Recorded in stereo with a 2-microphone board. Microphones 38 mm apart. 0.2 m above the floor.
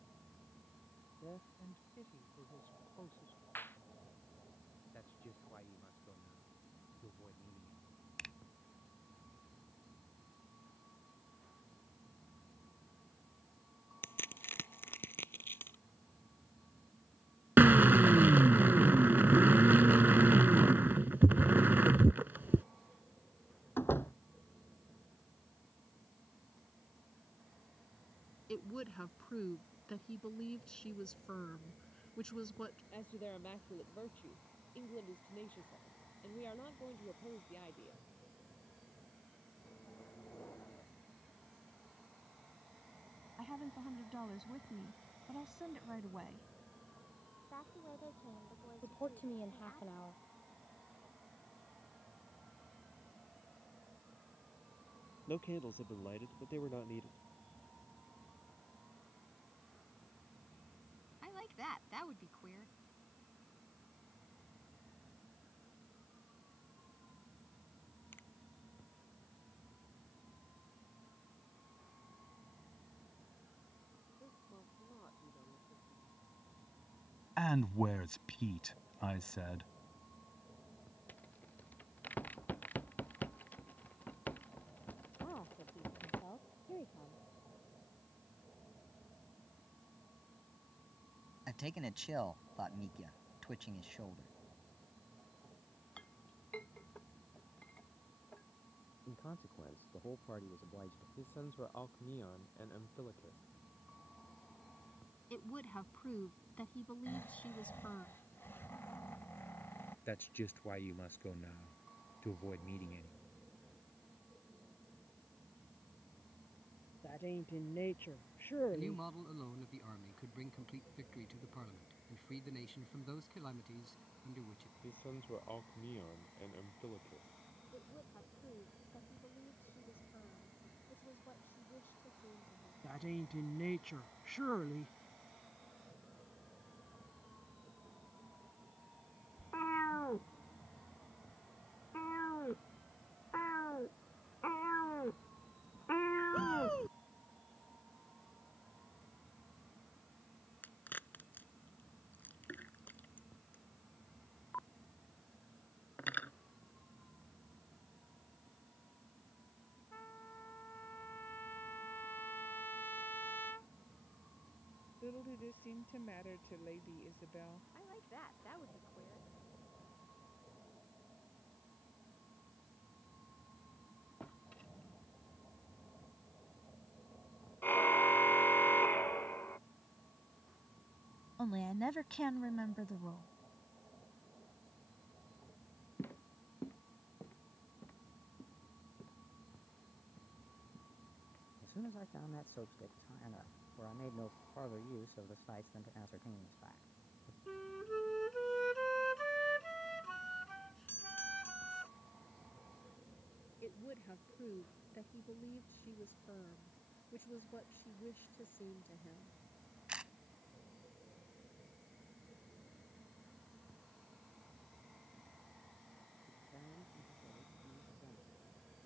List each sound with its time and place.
1.2 s a woman speaking: 70° left (ahead or behind); by 3.4 s 65° left (ahead or behind)
3.5 s a clap: 70° left (ahead or behind)
4.9 s a man speaking: 50° left (ahead or behind)
8.2 s a finger snap: 20° left (ahead or behind)
14.0 s a crack: 75° left (ahead or behind)
17.6 s a drill: 65° right (ahead or behind)
23.8 s a door slam: 80° left
28.5 s a woman speaking: 20° left (ahead or behind)
32.9 s a woman speaking: 40° left (ahead or behind)
39.6 s a microwave: 60° left (ahead or behind)
43.4 s a woman speaking: 10° right (ahead or behind)
47.5 s a woman speaking: 55° left (ahead or behind)
48.8 s a woman speaking: 55° left (ahead or behind)
55.3 s a man speaking: 75° left (ahead or behind)
61.2 s a woman speaking: 10° left (ahead or behind)
68.1 s a finger snap: 65° left (ahead or behind)
74.2 s a woman speaking: 45° left (ahead or behind)
77.4 s a man speaking: 20° left (ahead or behind)
81.1 s a rattle: 50° left (ahead or behind)
85.2 s a woman speaking: 75° left (ahead or behind)
91.5 s a man speaking: 15° right (ahead or behind)
96.0 s a clink: 35° left (ahead or behind)
99.1 s a man speaking: 50° left (ahead or behind)
101.2 s a man speaking: 65° left (ahead or behind)
105.3 s a woman speaking: 45° left (ahead or behind)
107.1 s snoring: 75° left (ahead or behind)
110.1 s a man speaking: 65° left (ahead or behind)
117.0 s a woman speaking: 75° left (ahead or behind)
118.7 s a man speaking: centre (ahead or behind)
124.8 s a man speaking: 55° left (ahead or behind)
127.7 s a woman speaking: 65° left (ahead or behind)
132.8 s a woman speaking: 10° left (ahead or behind)
139.4 s a cat meowing: 65° left (ahead or behind)
146.3 s a shout: 20° left (ahead or behind)
150.6 s a crack: 60° left (ahead or behind)
156.0 s cutlery clinking: 55° left (ahead or behind)
159.9 s a trumpet: 65° left (ahead or behind)
165.0 s a woman speaking: 55° left (ahead or behind)
167.7 s a woman speaking: 60° left (ahead or behind)
174.2 s a drawer: 40° left (ahead or behind)
177.6 s a car horn: 65° left (ahead or behind)
181.4 s a woman speaking: 20° left (ahead or behind)
186.0 s footsteps: 80° left; by 192.5 s 55° left (ahead or behind)
191.6 s a man speaking: 65° left (ahead or behind)
197.5 s a flute: 10° left (ahead or behind)
200.9 s a doorbell: 70° left (ahead or behind)
203.6 s a woman speaking: 65° left (ahead or behind)
209.9 s a camera shutter: 25° right (ahead or behind)
216.3 s a man speaking: 80° left